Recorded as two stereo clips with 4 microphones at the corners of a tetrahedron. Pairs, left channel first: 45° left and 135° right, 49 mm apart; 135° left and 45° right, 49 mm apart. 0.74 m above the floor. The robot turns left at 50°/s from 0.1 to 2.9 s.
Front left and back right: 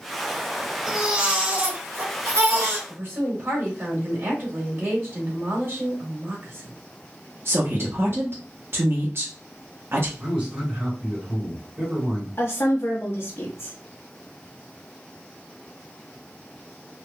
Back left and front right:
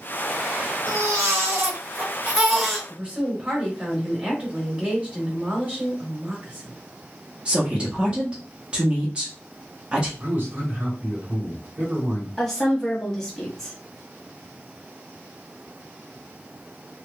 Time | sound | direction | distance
0.9 | a baby crying | 45° right | 1.2 m
2.9 | a woman speaking | 105° right | 1.8 m
7.5 | a woman speaking | 110° right | 0.7 m
10.2 | a man speaking | 85° right | 1.9 m
12.4 | a woman speaking | 55° left | 1.2 m